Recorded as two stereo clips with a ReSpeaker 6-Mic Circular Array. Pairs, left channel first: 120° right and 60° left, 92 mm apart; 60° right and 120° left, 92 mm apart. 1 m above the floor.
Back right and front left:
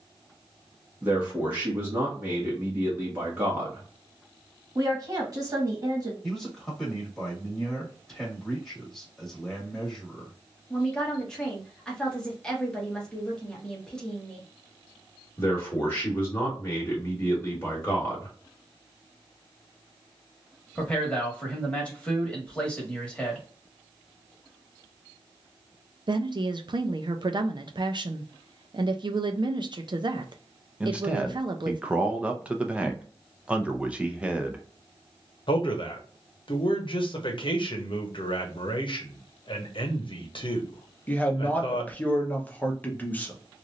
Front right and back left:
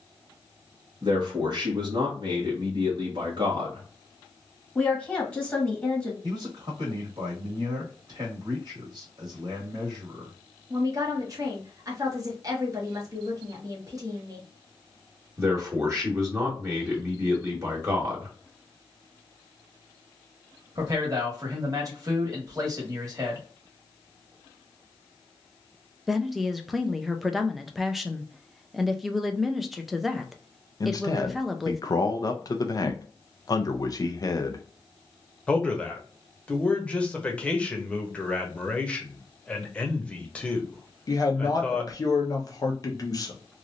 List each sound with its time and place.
1.0 s a man speaking: 125° left, 1.2 m
4.8 s a woman speaking: 15° left, 1.8 m
6.2 s a man speaking: 150° left, 1.4 m
10.7 s a woman speaking: 160° left, 1.2 m
15.4 s a man speaking: 175° left, 1.4 m
20.8 s a man speaking: 165° left, 1.5 m
26.1 s a woman speaking: 30° left, 0.5 m
30.8 s a man speaking: 15° right, 0.7 m
35.5 s a man speaking: 135° right, 0.9 m
41.1 s a man speaking: 55° right, 0.9 m